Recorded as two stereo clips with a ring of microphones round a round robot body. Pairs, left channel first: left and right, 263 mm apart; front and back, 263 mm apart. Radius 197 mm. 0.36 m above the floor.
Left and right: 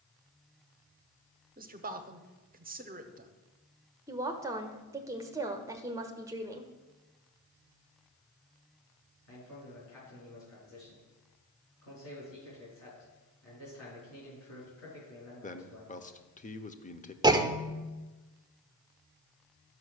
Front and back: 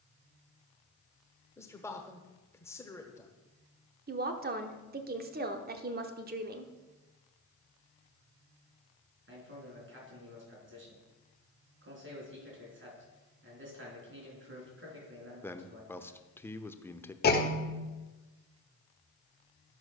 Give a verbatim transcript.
Mister Popham, consider it done. He walked on, thinking still that he must be dreaming. I informed him of Captain Nemo's proposition. Conseil was eager to accept, and this time the Canadian proved perfectly amenable Then, to one. Whilst tea was being taken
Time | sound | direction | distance
1.6 | a man speaking | 70° right | 1.0 m
4.1 | a woman speaking | 160° right | 1.0 m
9.3 | a man speaking | 135° left | 5.5 m
15.4 | a man speaking | 75° left | 0.9 m
17.2 | a clunk | 25° right | 1.0 m